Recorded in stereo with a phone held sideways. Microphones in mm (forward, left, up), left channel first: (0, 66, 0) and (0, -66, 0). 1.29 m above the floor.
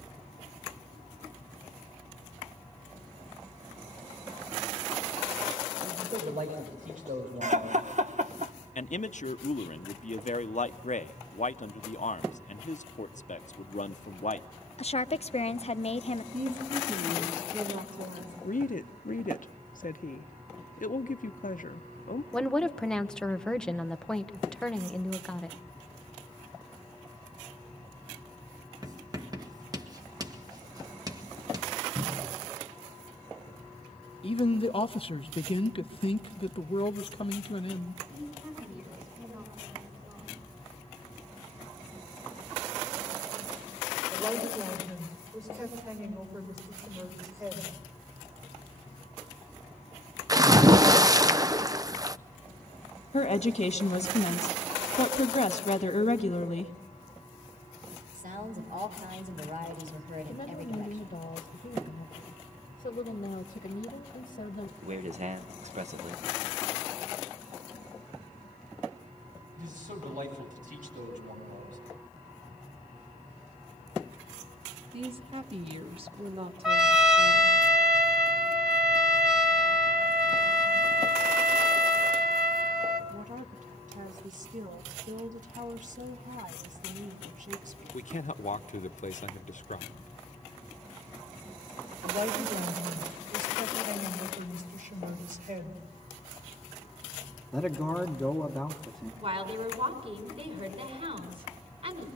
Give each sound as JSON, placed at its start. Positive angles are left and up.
{"t": 5.8, "sound": "a man speaking", "side_deg": -75, "distance_m": 6.0}
{"t": 7.4, "sound": "laughter", "side_deg": -65, "distance_m": 1.4}
{"t": 8.8, "sound": "a man speaking", "side_deg": 65, "distance_m": 0.8}
{"t": 14.8, "sound": "a woman speaking", "side_deg": 50, "distance_m": 0.7}
{"t": 16.3, "sound": "a woman speaking", "side_deg": -80, "distance_m": 3.5}
{"t": 18.4, "sound": "a woman speaking", "side_deg": 90, "distance_m": 0.7}
{"t": 22.3, "sound": "a woman speaking", "side_deg": 5, "distance_m": 1.0}
{"t": 28.8, "sound": "writing", "side_deg": -30, "distance_m": 1.6}
{"t": 31.9, "sound": "a cupboard door", "side_deg": -70, "distance_m": 3.5}
{"t": 34.2, "sound": "a man speaking", "side_deg": 45, "distance_m": 0.9}
{"t": 38.1, "sound": "a woman speaking", "side_deg": -20, "distance_m": 5.5}
{"t": 44.1, "sound": "a woman speaking", "side_deg": -25, "distance_m": 5.0}
{"t": 50.3, "sound": "a splash", "side_deg": -30, "distance_m": 0.5}
{"t": 53.1, "sound": "a woman speaking", "side_deg": 55, "distance_m": 1.7}
{"t": 58.1, "sound": "a woman speaking", "side_deg": -90, "distance_m": 4.5}
{"t": 60.3, "sound": "a woman speaking", "side_deg": 75, "distance_m": 1.2}
{"t": 64.8, "sound": "a man speaking", "side_deg": -60, "distance_m": 1.2}
{"t": 69.6, "sound": "a man speaking", "side_deg": -80, "distance_m": 9.0}
{"t": 74.9, "sound": "a woman speaking", "side_deg": -45, "distance_m": 1.5}
{"t": 76.6, "sound": "a trumpet", "side_deg": -5, "distance_m": 1.7}
{"t": 83.1, "sound": "a woman speaking", "side_deg": -70, "distance_m": 2.0}
{"t": 87.9, "sound": "a man speaking", "side_deg": 70, "distance_m": 0.8}
{"t": 92.0, "sound": "a woman speaking", "side_deg": -90, "distance_m": 5.0}
{"t": 97.5, "sound": "a man speaking", "side_deg": 0, "distance_m": 1.2}
{"t": 99.2, "sound": "a woman speaking", "side_deg": -50, "distance_m": 6.0}